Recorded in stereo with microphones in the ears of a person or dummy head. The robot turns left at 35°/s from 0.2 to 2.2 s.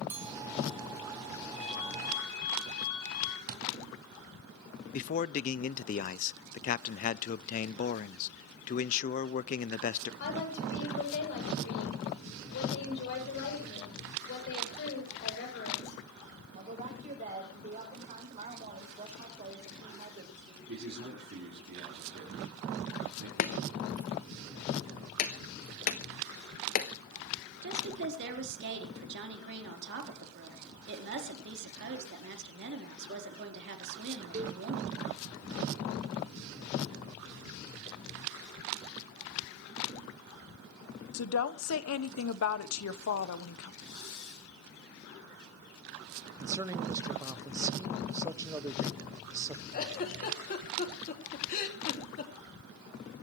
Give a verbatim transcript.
Before digging into the ice, the captain had to obtain borings to ensure working in the best of... I like to read what they like to read, what they enjoy to write, what they approve of reverence. I'll go back to your bed and be up in time tomorrow morning to wash my clothes and clean my boots. It is not for you to be agitated. Just because there was skating for Johnny Green on top of the brook, it mustn't be supposed that Master Meadowmouse wasn't going to have a swim in the morning. So don't say anything about it to your father when he comes. Concerning Mister Boffin's scheme, such another subject.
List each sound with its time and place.
0.1 s a chime: 10° right (ahead or behind), 1.2 m; by 0.3 s 5° right (ahead or behind), 1.2 m
1.6 s a ringtone: 35° left (ahead or behind), 9.5 m; by 3.4 s 55° left (ahead or behind), 9.5 m
3.5 s a thud: 50° right (ahead or behind), 3.5 m
4.9 s a man speaking: 45° left (ahead or behind), 0.5 m
10.2 s a woman speaking: 65° left (ahead or behind), 8 m
16.5 s a woman speaking: 40° right (ahead or behind), 7.5 m
20.7 s a man speaking: 55° right (ahead or behind), 5 m
23.4 s chopping: 35° left (ahead or behind), 0.9 m
27.6 s a woman speaking: 60° right (ahead or behind), 4 m
34.3 s a cowbell: 35° right (ahead or behind), 2.5 m
41.1 s a woman speaking: 75° left (ahead or behind), 1.1 m
43.8 s a hiss: 70° left (ahead or behind), 9 m
46.4 s a man speaking: 15° right (ahead or behind), 1.0 m
49.7 s a giggle: 50° left (ahead or behind), 2.5 m